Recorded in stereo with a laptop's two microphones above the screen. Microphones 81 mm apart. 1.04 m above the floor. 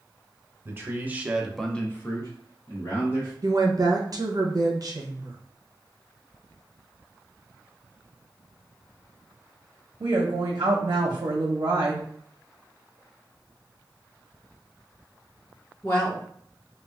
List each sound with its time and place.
0.7 s a man speaking: 30° right (ahead or behind), 0.9 m; by 3.3 s 45° left (ahead or behind), 1.3 m
3.4 s a woman speaking: 50° right (ahead or behind), 0.6 m
10.0 s a woman speaking: 55° right (ahead or behind), 0.7 m
15.8 s a woman speaking: 60° left (ahead or behind), 1.6 m